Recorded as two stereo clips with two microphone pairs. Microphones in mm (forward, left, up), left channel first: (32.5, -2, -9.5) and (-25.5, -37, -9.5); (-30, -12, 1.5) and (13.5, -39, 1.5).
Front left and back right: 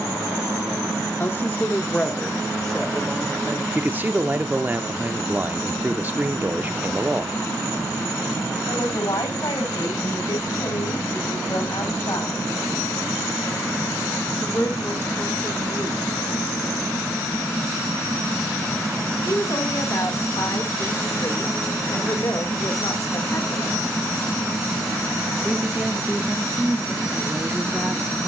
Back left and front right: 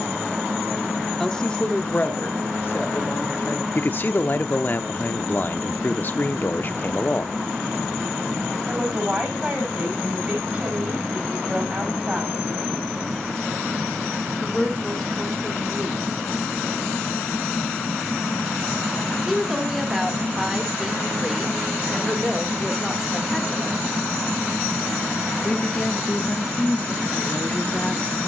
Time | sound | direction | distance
1.2 | a woman speaking | 70° left | 1.2 m
3.8 | a man speaking | 165° left | 0.8 m
8.7 | a woman speaking | 30° left | 4 m
14.4 | a woman speaking | 65° left | 1.3 m
19.3 | a woman speaking | 50° left | 1.4 m
25.4 | a woman speaking | 175° left | 0.9 m